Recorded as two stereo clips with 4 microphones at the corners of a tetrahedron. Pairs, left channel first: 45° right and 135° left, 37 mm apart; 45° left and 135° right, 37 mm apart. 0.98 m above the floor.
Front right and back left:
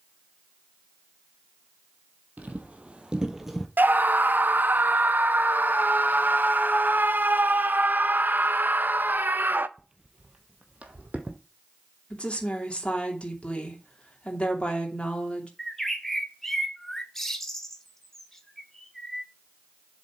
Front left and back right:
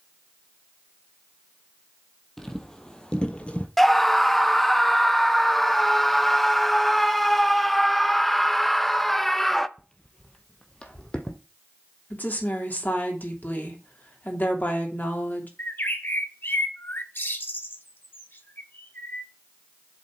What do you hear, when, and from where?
2.4 s footsteps: 125° left, 1.4 m; by 3.7 s 45° left, 1.1 m
3.8 s a scream: 130° left, 0.6 m
9.8 s footsteps: 65° left, 1.0 m; by 11.4 s 105° left, 1.9 m
12.1 s a woman speaking: 15° left, 2.5 m
15.6 s a bird: 35° left, 1.2 m